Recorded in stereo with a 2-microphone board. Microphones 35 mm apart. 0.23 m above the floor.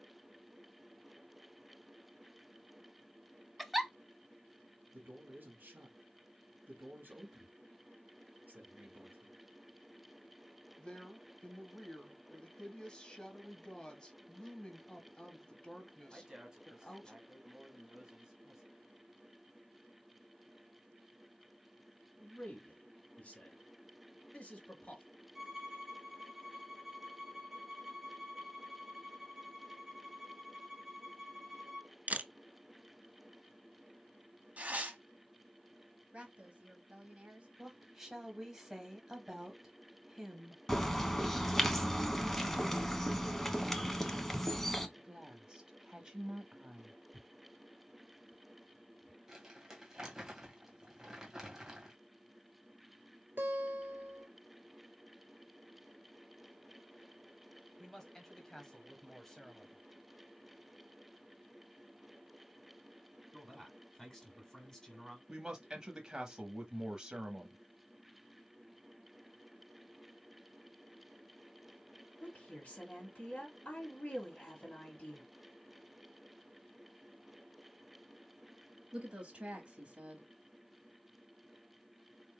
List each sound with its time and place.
3.6 s a giggle: centre (ahead or behind), 0.6 m
4.9 s a man speaking: 50° right (ahead or behind), 1.8 m
10.8 s a woman speaking: 25° left (ahead or behind), 1.2 m
16.1 s a man speaking: 15° right (ahead or behind), 1.9 m
22.2 s a man speaking: 35° left (ahead or behind), 1.6 m
25.4 s a violin: 10° right (ahead or behind), 0.8 m
32.1 s a camera shutter: 45° right (ahead or behind), 0.5 m
34.6 s tearing paper: 40° right (ahead or behind), 1.0 m
36.1 s a woman speaking: 30° right (ahead or behind), 1.1 m
37.6 s a woman speaking: 5° right (ahead or behind), 1.2 m
40.7 s a bird: 10° left (ahead or behind), 0.7 m
45.0 s a woman speaking: 20° right (ahead or behind), 0.9 m
47.1 s tearing paper: 15° left (ahead or behind), 0.6 m
49.3 s crumpling: 10° right (ahead or behind), 1.6 m
53.4 s a guitar: 65° right (ahead or behind), 1.4 m
57.8 s a man speaking: 15° left (ahead or behind), 1.2 m
63.3 s a man speaking: 15° left (ahead or behind), 2 m
65.3 s a man speaking: 15° right (ahead or behind), 0.9 m
72.2 s a woman speaking: 35° left (ahead or behind), 1.8 m
78.9 s a woman speaking: 25° right (ahead or behind), 1.1 m